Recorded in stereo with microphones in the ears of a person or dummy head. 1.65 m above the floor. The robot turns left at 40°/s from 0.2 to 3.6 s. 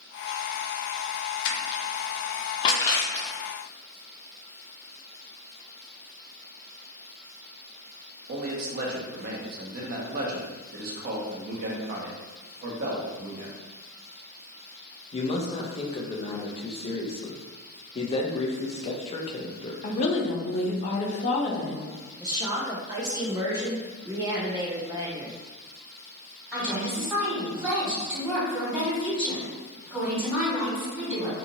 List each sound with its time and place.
1.4 s crushing: 75° left (ahead or behind), 0.6 m; by 3.4 s centre (ahead or behind), 0.6 m
8.3 s a man speaking: 50° right (ahead or behind), 0.7 m
15.1 s a man speaking: 35° left (ahead or behind), 0.5 m
19.8 s a woman speaking: 40° left (ahead or behind), 0.6 m
22.2 s a woman speaking: 15° right (ahead or behind), 0.6 m
26.5 s a woman speaking: centre (ahead or behind), 1.6 m